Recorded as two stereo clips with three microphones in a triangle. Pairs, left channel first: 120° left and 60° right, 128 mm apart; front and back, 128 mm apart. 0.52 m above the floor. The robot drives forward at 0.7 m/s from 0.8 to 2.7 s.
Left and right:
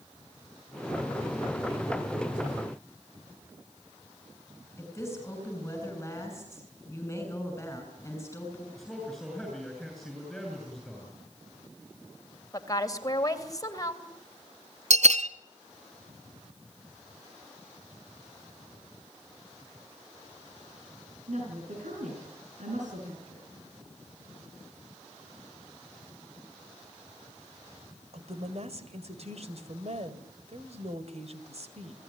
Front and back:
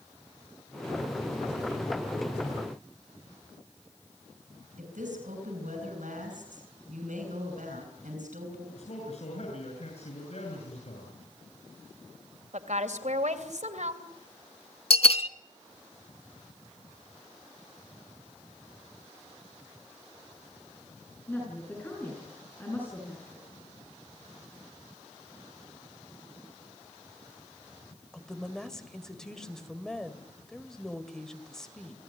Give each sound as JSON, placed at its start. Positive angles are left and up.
{"t": 4.8, "sound": "a woman speaking", "azimuth_deg": -170, "distance_m": 7.0}
{"t": 8.8, "sound": "a man speaking", "azimuth_deg": 30, "distance_m": 7.0}
{"t": 12.5, "sound": "a woman speaking", "azimuth_deg": 180, "distance_m": 3.0}
{"t": 14.9, "sound": "a bell", "azimuth_deg": -35, "distance_m": 0.9}
{"t": 21.3, "sound": "a woman speaking", "azimuth_deg": -75, "distance_m": 7.5}
{"t": 28.1, "sound": "a woman speaking", "azimuth_deg": -85, "distance_m": 2.5}